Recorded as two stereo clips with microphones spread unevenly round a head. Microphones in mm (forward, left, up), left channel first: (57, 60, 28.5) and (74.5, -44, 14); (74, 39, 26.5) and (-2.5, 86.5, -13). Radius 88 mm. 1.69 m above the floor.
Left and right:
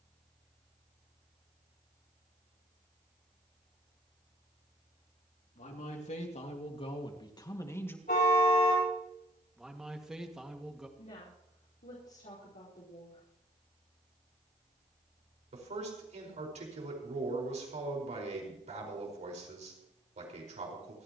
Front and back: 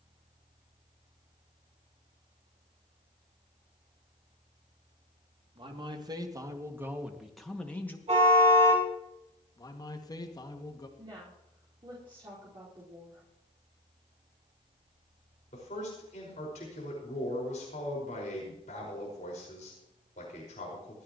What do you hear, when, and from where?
5.5 s a man speaking: 105° left, 2.5 m; by 8.0 s 30° left, 2.5 m
8.1 s a car horn: 130° left, 5.5 m
9.6 s a man speaking: 5° left, 2 m
11.0 s a woman speaking: 110° left, 4.5 m
15.5 s a man speaking: 70° right, 5 m